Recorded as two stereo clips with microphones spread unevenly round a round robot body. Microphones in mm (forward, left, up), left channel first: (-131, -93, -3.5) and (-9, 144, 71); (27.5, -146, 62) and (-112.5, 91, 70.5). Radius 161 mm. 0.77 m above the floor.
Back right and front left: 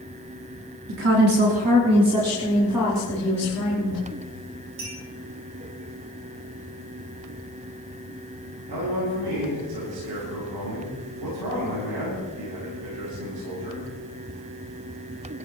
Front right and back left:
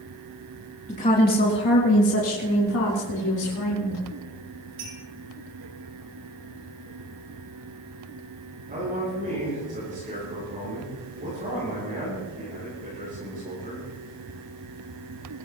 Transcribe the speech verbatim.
He caught himself harboring such strange thoughts that he was frightened. Not one for me, said the scarecrow calmly. What's wrong, my man? He added, addressing the soldier.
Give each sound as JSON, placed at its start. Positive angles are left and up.
{"t": 0.9, "sound": "a woman speaking", "azimuth_deg": 5, "distance_m": 2.5}
{"t": 4.8, "sound": "a clink", "azimuth_deg": 105, "distance_m": 8.5}
{"t": 8.7, "sound": "a man speaking", "azimuth_deg": 55, "distance_m": 7.5}